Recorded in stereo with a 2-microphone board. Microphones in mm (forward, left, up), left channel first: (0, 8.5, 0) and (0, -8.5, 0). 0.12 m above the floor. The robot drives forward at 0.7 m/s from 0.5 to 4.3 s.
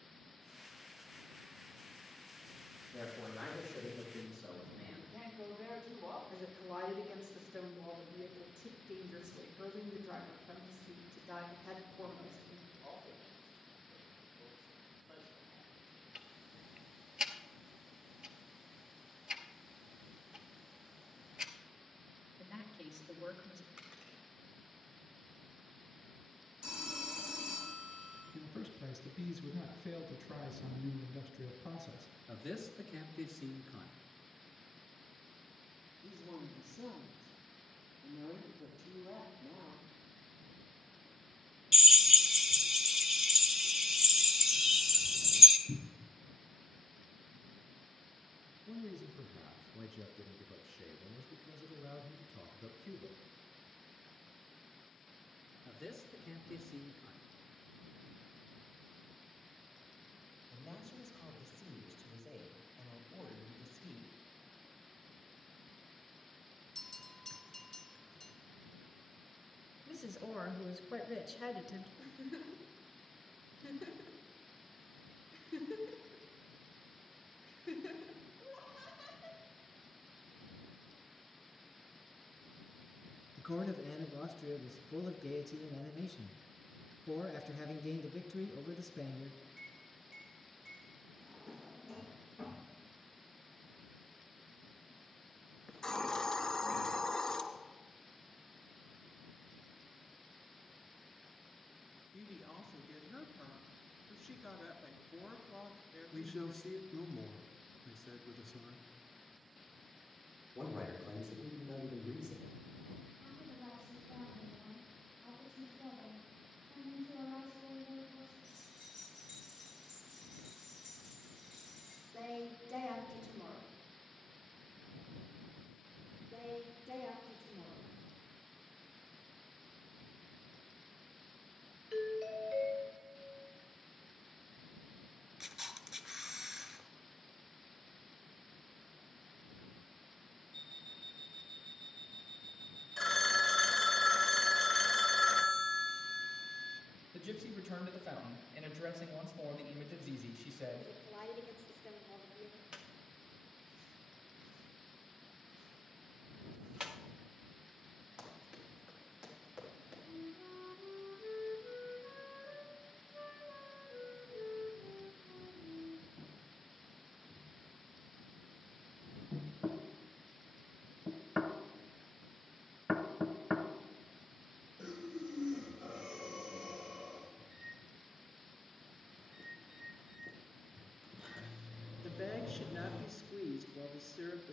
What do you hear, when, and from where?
2.9 s a man speaking: 40° right (ahead or behind), 7 m
4.8 s a woman speaking: 65° right (ahead or behind), 6.5 m
6.3 s a woman speaking: 60° right (ahead or behind), 5.5 m
12.7 s a man speaking: 75° right (ahead or behind), 6 m
16.1 s ticking: 50° right (ahead or behind), 0.9 m
22.4 s a woman speaking: 15° right (ahead or behind), 1.9 m
23.8 s a dropped coin: 70° right (ahead or behind), 3.5 m
26.6 s a phone ringing: 75° right (ahead or behind), 4 m
28.3 s a man speaking: 15° right (ahead or behind), 1.4 m
32.3 s a man speaking: 20° right (ahead or behind), 1.7 m
36.0 s a woman speaking: 30° right (ahead or behind), 7 m
41.7 s a drill: 30° right (ahead or behind), 0.9 m
45.7 s a cupboard door: 40° left (ahead or behind), 0.9 m
48.7 s a man speaking: 10° right (ahead or behind), 1.5 m
55.6 s a man speaking: 15° left (ahead or behind), 1.4 m
60.5 s a woman speaking: 15° left (ahead or behind), 2.5 m
66.8 s a bell: 20° left (ahead or behind), 1.6 m
69.9 s a woman speaking: 5° right (ahead or behind), 1.0 m
72.0 s a giggle: 25° left (ahead or behind), 2.0 m
78.4 s laughter: 30° right (ahead or behind), 4 m
83.4 s a man speaking: centre (ahead or behind), 1.2 m
89.6 s a microwave: 45° right (ahead or behind), 3 m
91.2 s a drawer: 45° right (ahead or behind), 5.5 m
95.7 s a hiss: 35° left (ahead or behind), 1.8 m
102.1 s a woman speaking: 15° right (ahead or behind), 1.4 m
106.1 s a man speaking: 5° left (ahead or behind), 1.3 m
110.5 s a man speaking: 80° right, 5 m
113.2 s a woman speaking: 65° right (ahead or behind), 4 m
118.4 s keys jangling: 60° right (ahead or behind), 6.5 m
122.1 s a woman speaking: 75° right (ahead or behind), 5 m
126.3 s a woman speaking: 55° right (ahead or behind), 1.8 m
131.9 s a doorbell: 45° right (ahead or behind), 2.5 m
135.4 s a camera shutter: 25° right (ahead or behind), 0.6 m
140.5 s an alarm clock: 45° left (ahead or behind), 1.6 m
143.0 s a phone ringing: 15° left (ahead or behind), 0.7 m
147.1 s a man speaking: 50° right (ahead or behind), 2.5 m
150.8 s a woman speaking: 30° left (ahead or behind), 1.9 m
152.7 s a squeak: 60° right (ahead or behind), 1.6 m
158.2 s running footsteps: 55° right (ahead or behind), 4 m; by 160.0 s 70° right (ahead or behind), 4.5 m
160.1 s a flute: 80° right, 2 m
166.2 s footsteps: 75° right (ahead or behind), 5.5 m
169.6 s knocking: 5° left (ahead or behind), 1.0 m
174.8 s breathing: 60° right (ahead or behind), 7 m
177.4 s a microwave: 50° right (ahead or behind), 2.5 m
182.0 s a woman speaking: 10° left (ahead or behind), 1.4 m